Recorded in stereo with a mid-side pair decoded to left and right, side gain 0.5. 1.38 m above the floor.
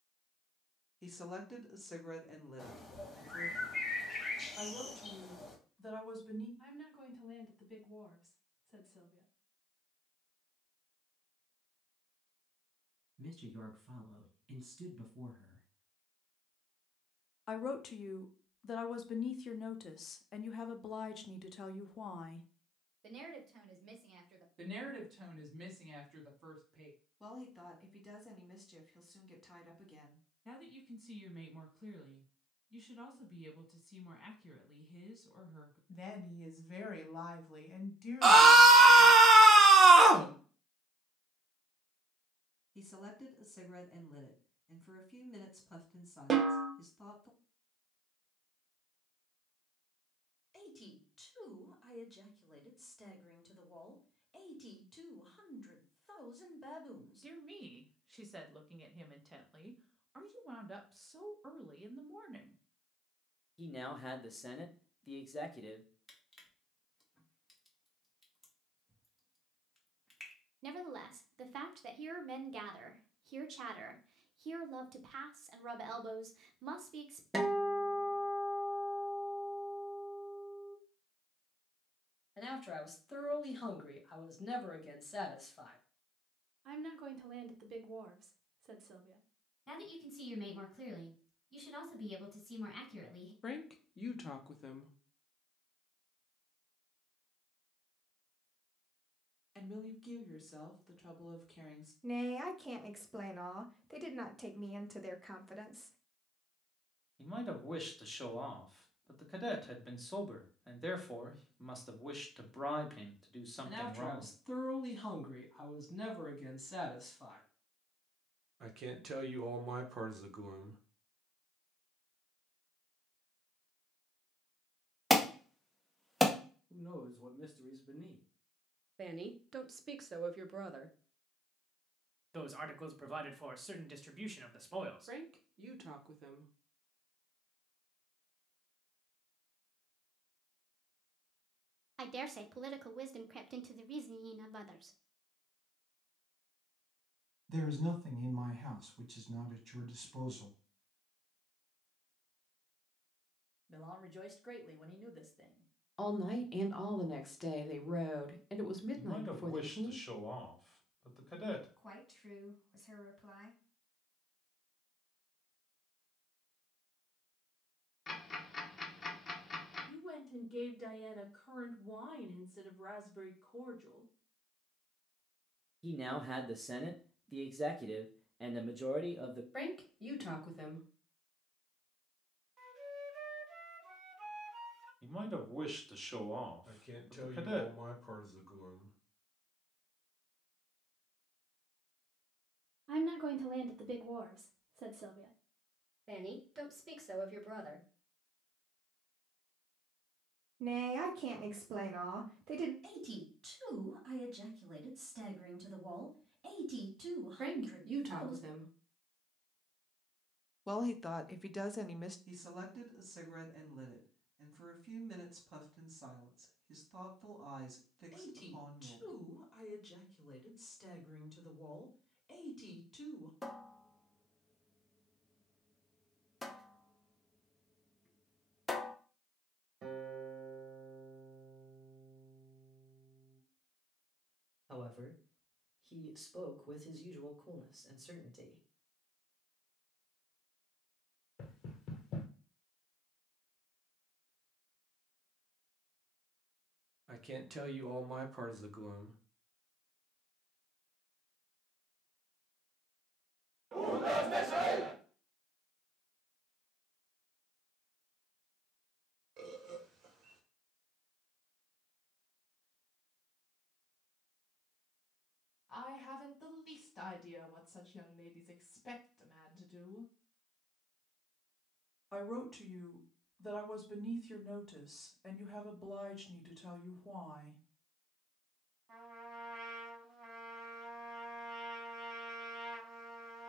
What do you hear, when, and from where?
1.0 s a woman speaking: 10° left, 1.1 m
2.6 s a bird: 25° left, 1.2 m
4.6 s a woman speaking: 10° left, 1.5 m
6.6 s a woman speaking: 5° left, 1.7 m
13.2 s a woman speaking: 45° right, 1.6 m
17.5 s a woman speaking: 45° left, 0.6 m
23.0 s a woman speaking: 65° right, 0.8 m
24.6 s a woman speaking: 55° right, 1.3 m
27.2 s a woman speaking: 15° left, 1.6 m
30.4 s a woman speaking: 15° left, 1.7 m
35.9 s a woman speaking: 45° left, 1.0 m
38.2 s a scream: 45° right, 0.8 m
42.8 s a woman speaking: 15° left, 1.7 m
46.3 s a snare drum: 40° right, 0.6 m
50.5 s a woman speaking: 10° left, 1.3 m
57.2 s a woman speaking: 20° right, 0.8 m
63.6 s a man speaking: 15° left, 0.8 m
66.1 s crushing: straight ahead, 1.1 m
70.6 s a woman speaking: 60° right, 0.7 m
77.3 s a guitar: 15° right, 0.7 m
82.4 s a man speaking: 25° left, 1.2 m
86.7 s a woman speaking: 55° right, 0.8 m
89.7 s a woman speaking: 15° left, 1.7 m
93.4 s a woman speaking: 35° left, 0.6 m
99.5 s a woman speaking: 5° left, 1.2 m
102.0 s a woman speaking: 10° right, 0.7 m
107.2 s a man speaking: straight ahead, 1.1 m
113.7 s a man speaking: 10° left, 1.7 m
118.6 s a man speaking: 50° right, 0.8 m
125.1 s an alarm: 5° right, 0.7 m
126.7 s a man speaking: 5° right, 0.9 m
129.0 s a woman speaking: 40° right, 0.6 m
132.3 s a man speaking: 25° right, 0.8 m
135.1 s a woman speaking: 60° right, 0.7 m
142.0 s a woman speaking: 40° right, 0.6 m
147.5 s a man speaking: 40° right, 1.6 m
153.7 s a man speaking: 10° left, 1.1 m
156.0 s a woman speaking: 15° left, 0.9 m
159.0 s a man speaking: 5° left, 1.5 m
161.8 s a woman speaking: 10° left, 1.7 m
168.1 s ticking: 25° left, 0.8 m
169.9 s a woman speaking: 15° left, 1.0 m
175.8 s a man speaking: 20° right, 0.5 m
179.5 s a woman speaking: 10° left, 1.6 m
182.6 s a flute: 45° right, 0.7 m
185.0 s a man speaking: 15° right, 1.1 m
186.7 s a man speaking: 15° left, 1.2 m
192.9 s a woman speaking: 55° right, 0.6 m
196.1 s a woman speaking: 45° right, 1.1 m
200.6 s a woman speaking: 65° right, 0.5 m
202.8 s a woman speaking: 55° right, 1.3 m
207.4 s a woman speaking: 55° right, 1.2 m
210.7 s a woman speaking: 10° left, 0.5 m
212.3 s a woman speaking: 55° right, 1.2 m
218.1 s a woman speaking: 10° left, 1.4 m
223.4 s a cupboard door: 10° left, 0.5 m
229.8 s a guitar: 60° right, 1.0 m
234.7 s a man speaking: 25° right, 1.4 m
241.4 s knocking: 65° left, 0.7 m
247.1 s a man speaking: 40° right, 0.7 m
253.7 s a shout: 45° right, 1.0 m
259.4 s a bird: 65° right, 0.8 m
265.7 s a woman speaking: 35° left, 1.1 m
272.1 s a woman speaking: 15° left, 1.3 m
278.9 s a trumpet: 55° right, 1.3 m